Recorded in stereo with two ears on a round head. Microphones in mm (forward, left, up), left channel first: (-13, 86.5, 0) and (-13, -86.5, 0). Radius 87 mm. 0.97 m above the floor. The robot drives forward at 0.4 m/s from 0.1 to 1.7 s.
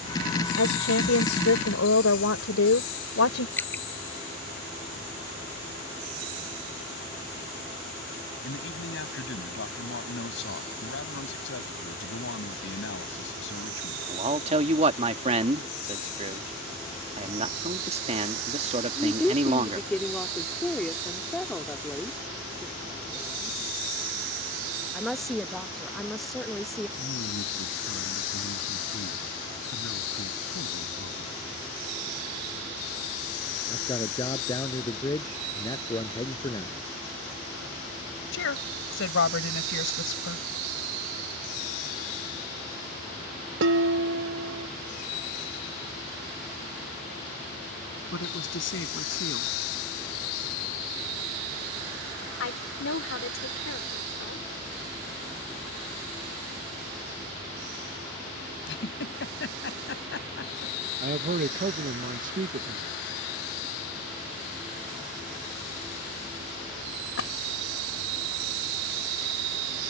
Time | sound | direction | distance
0.6 | a woman speaking | 75° left (ahead or behind) | ?
3.6 | dripping | 10° left (ahead or behind) | ?
8.4 | a man speaking | 65° left (ahead or behind) | ?
14.1 | a man speaking | 35° right (ahead or behind) | ?
19.0 | a woman speaking | 5° left (ahead or behind) | ?
24.9 | a woman speaking | centre (ahead or behind) | ?
27.0 | a man speaking | 85° left | ?
33.7 | a man speaking | 20° left (ahead or behind) | ?
38.3 | a woman speaking | 75° left (ahead or behind) | ?
43.6 | dishes clattering | 70° right (ahead or behind) | ?
48.1 | a woman speaking | 65° left (ahead or behind) | ?
52.4 | a woman speaking | 70° left (ahead or behind) | ?
58.7 | a giggle | 60° left (ahead or behind) | ?
61.0 | a man speaking | 45° right (ahead or behind) | ?
67.2 | a splash | 75° left (ahead or behind) | ?